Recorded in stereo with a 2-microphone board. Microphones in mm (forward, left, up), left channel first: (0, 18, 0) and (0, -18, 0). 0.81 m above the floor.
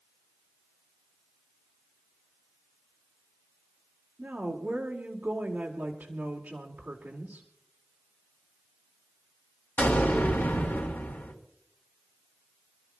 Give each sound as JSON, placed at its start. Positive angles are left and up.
{"t": 4.2, "sound": "a woman speaking", "side_deg": -55, "distance_m": 2.5}
{"t": 9.8, "sound": "an explosion", "side_deg": 85, "distance_m": 3.0}